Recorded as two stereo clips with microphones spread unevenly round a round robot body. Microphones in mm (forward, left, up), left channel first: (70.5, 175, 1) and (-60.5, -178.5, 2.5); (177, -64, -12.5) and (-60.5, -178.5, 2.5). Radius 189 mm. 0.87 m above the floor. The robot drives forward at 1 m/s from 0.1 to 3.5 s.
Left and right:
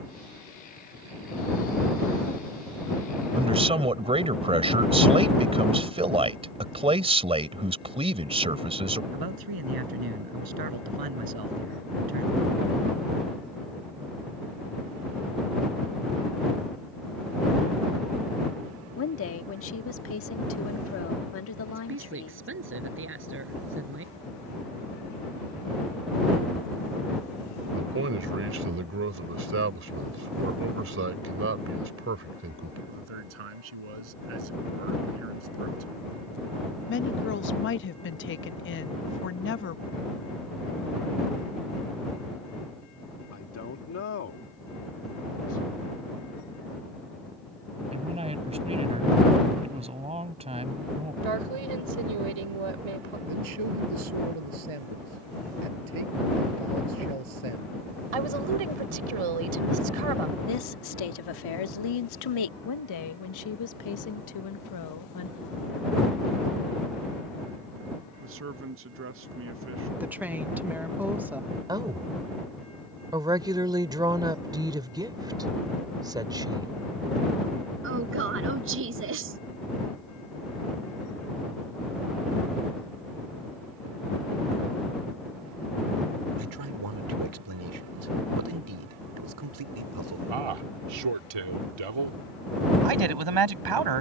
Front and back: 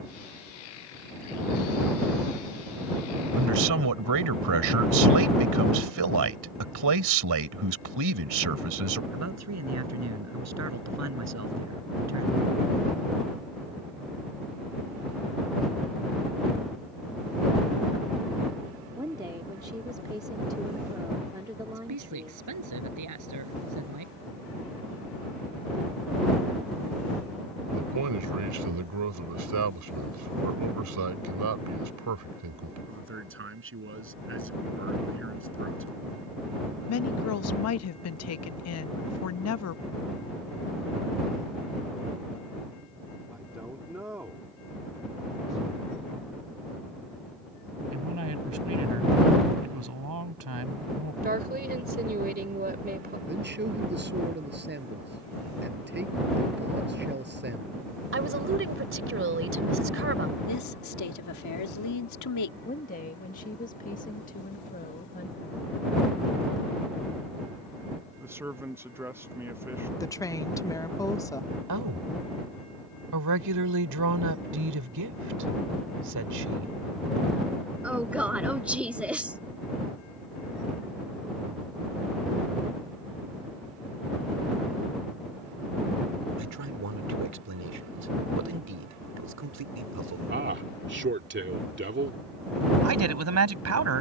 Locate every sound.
3.4 s a man speaking: 175° left
9.1 s a man speaking: 145° right
19.0 s a woman speaking: 125° left
21.8 s a woman speaking: 170° right
27.7 s a man speaking: 165° right
32.9 s a man speaking: 120° right
36.9 s a woman speaking: 10° left
43.3 s a man speaking: 120° left
47.9 s a man speaking: 175° left
51.2 s a woman speaking: 100° right
53.3 s a man speaking: 105° right
58.1 s a woman speaking: 115° right
60.5 s a woman speaking: 45° left
62.6 s a woman speaking: 75° left
68.2 s a man speaking: 75° right
70.0 s a woman speaking: 30° right
71.7 s a woman speaking: 170° left
77.8 s a woman speaking: 65° right
86.4 s a man speaking: 145° right
90.3 s a man speaking: 110° right
92.8 s a man speaking: 140° right